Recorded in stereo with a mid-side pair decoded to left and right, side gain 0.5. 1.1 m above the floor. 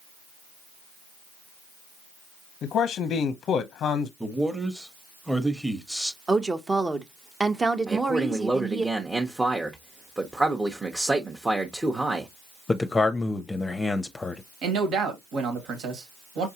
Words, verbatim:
The question being put, Hans... The waters are the heats. Ojo followed, and found it and more easy loaded than he again had... and fired, but probably from excitement fired too high. But the cart moved and their hands parted. And no doubt, went on the princess, one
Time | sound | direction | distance
2.6 | a man speaking | 60° left | 0.6 m
4.2 | a man speaking | 5° right | 1.1 m
6.3 | a woman speaking | 20° right | 0.8 m
7.9 | a man speaking | 20° right | 0.9 m
12.7 | a man speaking | 20° left | 0.7 m
14.6 | a man speaking | 70° right | 1.8 m